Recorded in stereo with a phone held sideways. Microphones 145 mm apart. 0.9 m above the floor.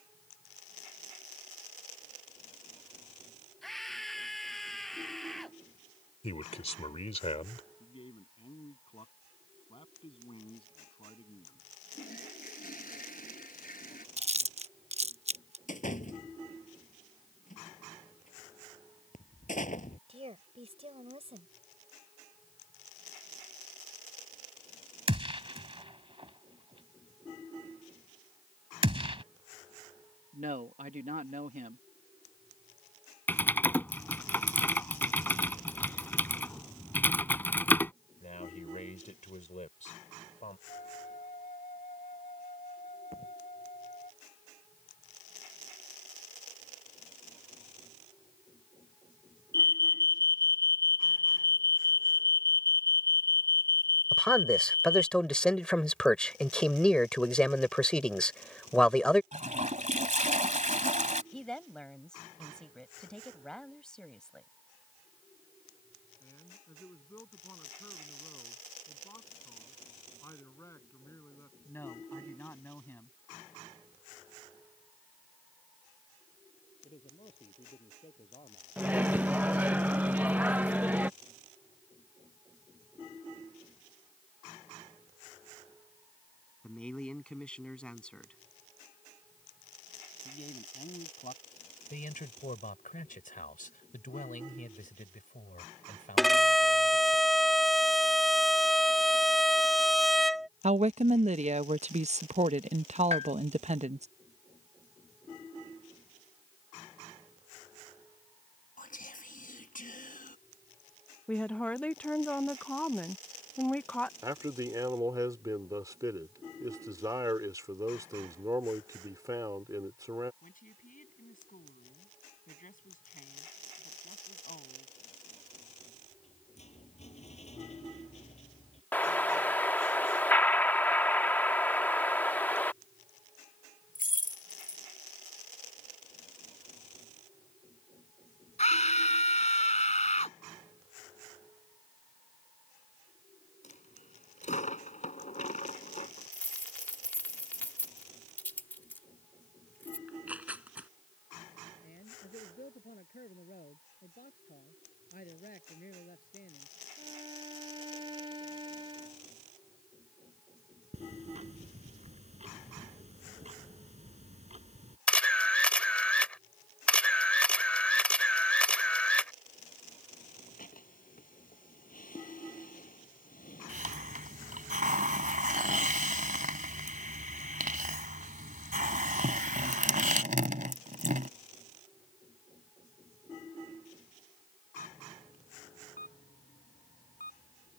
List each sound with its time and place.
3.6 s a scream: 5° left (ahead or behind)
6.2 s a man speaking: 45° left (ahead or behind)
7.8 s a man speaking: 40° left (ahead or behind)
11.9 s a toilet flushing: 85° left
14.2 s chewing: 50° right (ahead or behind)
15.7 s a door slam: 65° left (ahead or behind)
20.1 s a woman speaking: 45° right (ahead or behind)
25.1 s a gunshot: 45° right (ahead or behind)
30.3 s a man speaking: 65° right (ahead or behind)
33.3 s typing on a keyboard: 15° left (ahead or behind)
38.2 s a man speaking: 60° left (ahead or behind)
40.7 s a flute: 65° left (ahead or behind)
43.1 s a thud: 50° right (ahead or behind)
49.5 s an alarm: 25° right (ahead or behind)
54.1 s a man speaking: 5° left (ahead or behind)
59.3 s a toilet flushing: 60° right (ahead or behind)
61.3 s a woman speaking: 5° left (ahead or behind)
66.2 s a man speaking: 20° left (ahead or behind)
71.7 s a man speaking: 15° left (ahead or behind)
76.8 s a man speaking: 45° left (ahead or behind)
78.8 s a microwave: 10° right (ahead or behind)
86.6 s a man speaking: 10° left (ahead or behind)
90.2 s a man speaking: 60° left (ahead or behind)
91.9 s a man speaking: 75° left (ahead or behind)
96.2 s a violin: centre (ahead or behind)
100.6 s a woman speaking: 55° right (ahead or behind)
103.1 s a bell: 55° right (ahead or behind)
108.8 s whispering: 70° left (ahead or behind)
111.3 s a woman speaking: 10° left (ahead or behind)
114.2 s a man speaking: 25° right (ahead or behind)
120.4 s a woman speaking: 75° left (ahead or behind)
126.0 s a rattle: 50° left (ahead or behind)
128.9 s an explosion: 15° left (ahead or behind)
133.9 s keys jangling: 70° left (ahead or behind)
138.6 s a scream: 50° left (ahead or behind)
143.6 s a dropped coin: 60° left (ahead or behind)
146.3 s keys jangling: 15° left (ahead or behind)
150.1 s tearing paper: 10° right (ahead or behind)
151.8 s a man speaking: 85° left
157.0 s a violin: 35° right (ahead or behind)
160.9 s ticking: 50° right (ahead or behind)
165.1 s a camera shutter: 10° left (ahead or behind)
170.2 s breathing: 80° left
173.7 s a hiss: 70° right (ahead or behind)
179.2 s dripping: 65° right (ahead or behind)
184.8 s a camera shutter: 85° left